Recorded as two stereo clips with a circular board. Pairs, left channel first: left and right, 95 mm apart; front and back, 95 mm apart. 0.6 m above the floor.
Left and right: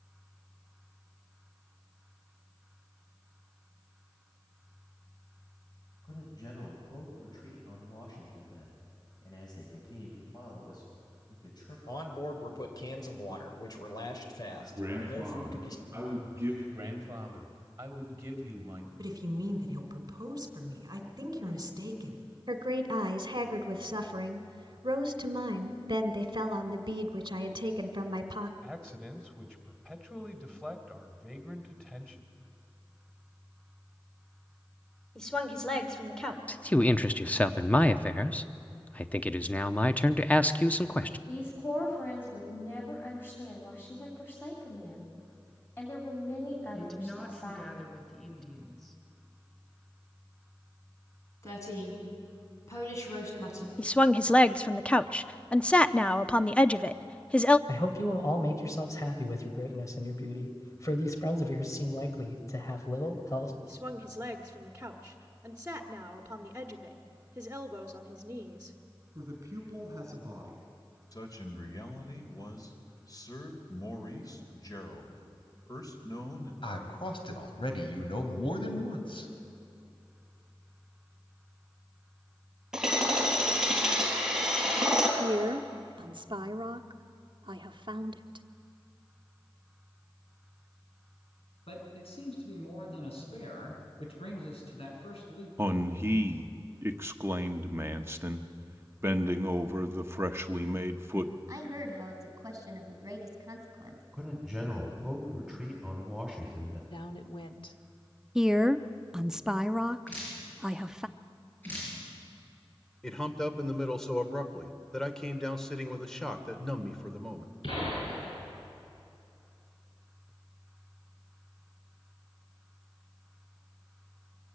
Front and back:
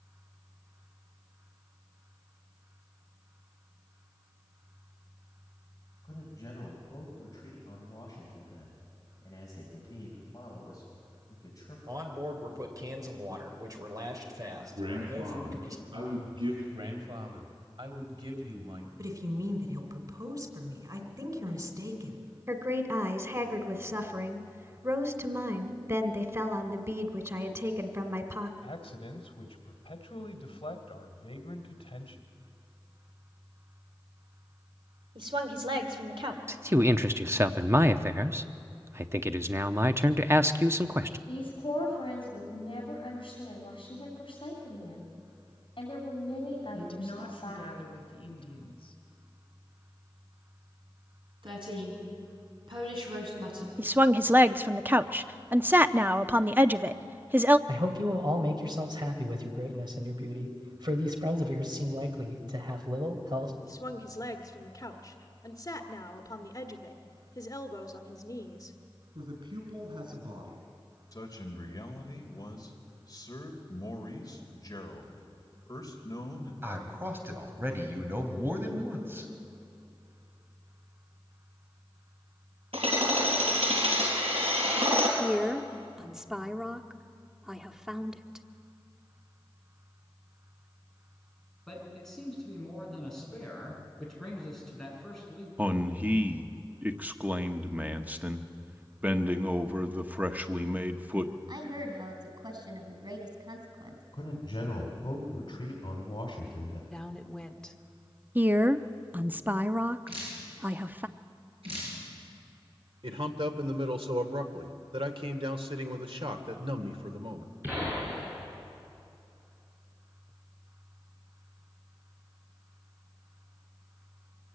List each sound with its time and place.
6.0 s a man speaking: 50° left, 3.5 m
11.9 s a man speaking: 130° left, 3 m
14.8 s a man speaking: 155° right, 8 m
16.7 s a man speaking: 150° right, 4 m
19.0 s a woman speaking: 140° right, 3 m
22.5 s a woman speaking: 120° right, 1.9 m
28.6 s a man speaking: 5° left, 2.5 m
35.1 s a woman speaking: 170° left, 2.5 m
36.5 s a man speaking: 145° left, 0.7 m
41.3 s a woman speaking: 25° left, 3 m
46.7 s a woman speaking: 5° left, 3.5 m
51.4 s a woman speaking: 145° left, 5.5 m
53.8 s a woman speaking: 145° left, 0.6 m
57.7 s a man speaking: 145° left, 2.5 m
63.6 s a woman speaking: 25° right, 1.4 m
69.2 s a man speaking: 150° right, 5.5 m
71.1 s a man speaking: 45° left, 3 m
76.6 s a man speaking: 115° left, 3 m
82.7 s hammering: 175° right, 3.5 m
85.2 s a woman speaking: 100° right, 1.0 m
91.7 s a man speaking: 85° left, 6 m
95.6 s a man speaking: 125° right, 1.0 m
101.5 s a woman speaking: 145° right, 4 m
104.1 s a man speaking: straight ahead, 2.5 m
106.9 s a woman speaking: 80° left, 1.3 m
108.3 s a woman speaking: 165° right, 0.6 m
110.1 s dripping: 160° left, 8.5 m
113.0 s a man speaking: 175° left, 1.7 m
117.6 s a gunshot: 110° left, 7 m